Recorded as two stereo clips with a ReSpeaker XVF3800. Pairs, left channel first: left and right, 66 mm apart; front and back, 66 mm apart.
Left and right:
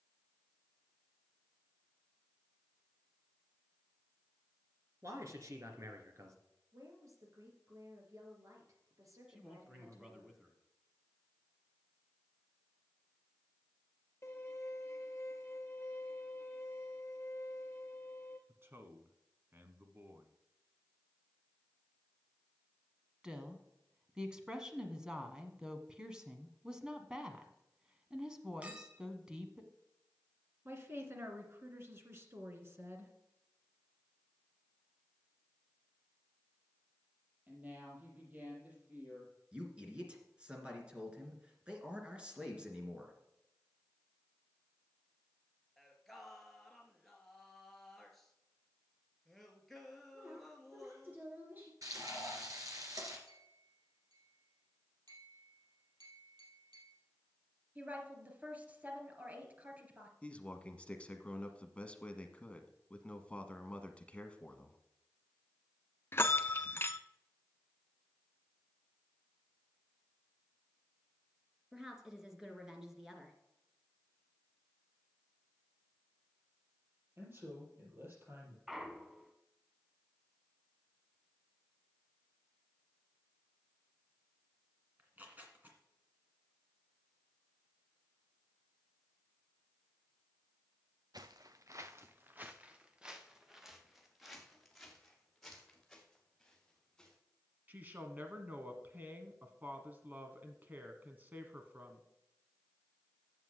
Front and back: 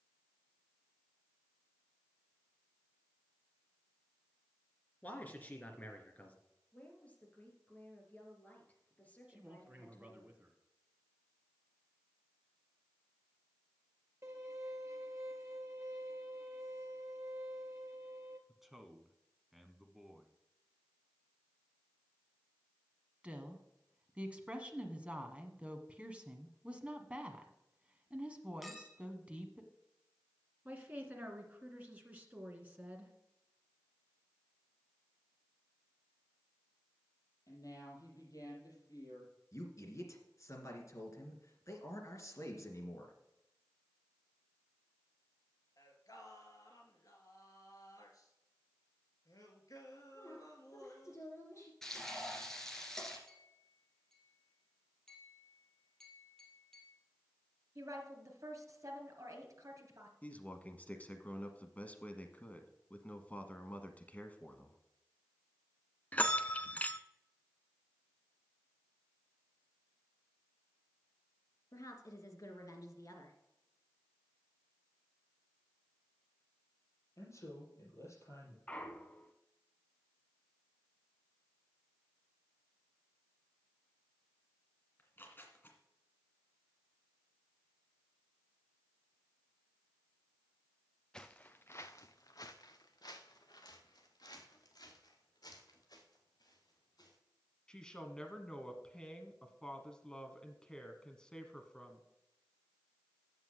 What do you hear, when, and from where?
5.0 s a man speaking: 60° right, 2 m
6.7 s a woman speaking: 65° right, 3.5 m
9.3 s a man speaking: 155° right, 1.6 m
14.2 s a violin: 140° left, 1.3 m
18.5 s a man speaking: 100° right, 1.2 m
23.2 s a woman speaking: 145° right, 1.2 m
28.6 s a clink: 90° right, 1.1 m
30.6 s a woman speaking: 120° right, 2 m
37.5 s a woman speaking: 25° right, 4.5 m
39.5 s a man speaking: 20° right, 2.5 m
45.8 s singing: 5° left, 1.7 m
50.1 s a woman speaking: 35° right, 2 m
51.8 s frying: 85° right, 2.5 m
53.3 s a clink: 80° right, 3.5 m
57.8 s a woman speaking: 155° right, 2.5 m
60.2 s a man speaking: 40° left, 1.1 m
66.1 s a bell: 55° left, 0.5 m
71.7 s a woman speaking: 10° right, 2 m
77.2 s a man speaking: 40° right, 4.5 m
78.7 s a clunk: 10° right, 0.9 m
85.0 s tearing paper: 40° right, 2 m
91.1 s footsteps: 80° right, 0.8 m; by 97.2 s 10° left, 4 m
97.7 s a woman speaking: 65° right, 1.2 m